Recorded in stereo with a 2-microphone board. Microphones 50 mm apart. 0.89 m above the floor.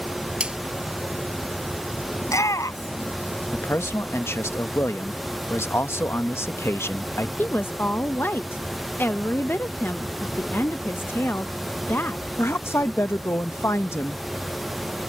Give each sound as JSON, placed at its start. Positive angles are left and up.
{"t": 0.4, "sound": "frying", "side_deg": -20}
{"t": 2.2, "sound": "a shout", "side_deg": 75}
{"t": 3.5, "sound": "a man speaking", "side_deg": 50}
{"t": 7.4, "sound": "a woman speaking", "side_deg": 40}
{"t": 12.4, "sound": "a woman speaking", "side_deg": 50}